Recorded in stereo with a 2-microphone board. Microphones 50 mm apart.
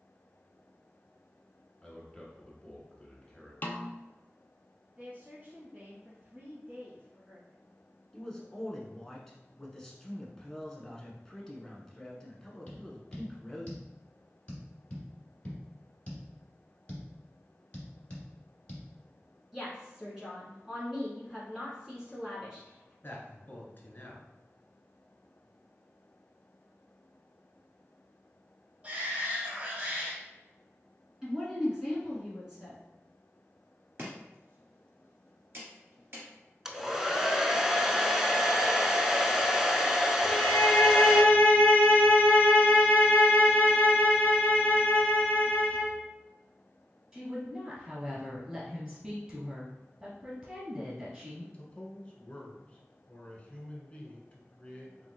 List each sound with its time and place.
1.8 s a man speaking: 15° left (ahead or behind), 1.4 m
3.6 s a snare drum: 35° left (ahead or behind), 0.6 m
5.0 s a woman speaking: 30° right (ahead or behind), 1.4 m
8.1 s a man speaking: 10° left (ahead or behind), 1.0 m
12.7 s tapping: 20° left (ahead or behind), 1.8 m
19.5 s a woman speaking: 10° right (ahead or behind), 1.3 m
23.0 s a man speaking: 40° left (ahead or behind), 1.4 m
28.8 s a shout: 30° right (ahead or behind), 1.5 m
31.2 s a woman speaking: 10° right (ahead or behind), 1.7 m
34.0 s chopping: 50° right (ahead or behind), 2.0 m
36.6 s a hair dryer: 10° right (ahead or behind), 0.5 m
40.2 s a violin: 30° left (ahead or behind), 1.8 m
47.1 s a woman speaking: 25° right (ahead or behind), 1.6 m
51.5 s a man speaking: 20° left (ahead or behind), 1.1 m